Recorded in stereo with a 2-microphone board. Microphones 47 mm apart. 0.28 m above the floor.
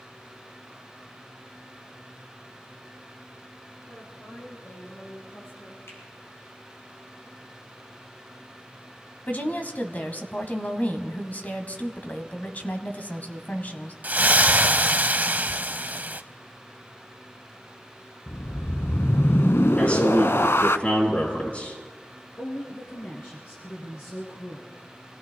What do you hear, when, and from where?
3.9 s a woman speaking: 45° left (ahead or behind), 5.5 m; by 5.8 s 65° left (ahead or behind), 4.5 m
5.9 s a finger snap: 75° left (ahead or behind), 5.5 m
9.3 s a woman speaking: 40° left (ahead or behind), 1.4 m
14.0 s a splash: 40° right (ahead or behind), 0.6 m
18.3 s a whoosh: 70° left (ahead or behind), 0.5 m
19.8 s a man speaking: 30° left (ahead or behind), 6 m
22.4 s a woman speaking: 65° left (ahead or behind), 3.5 m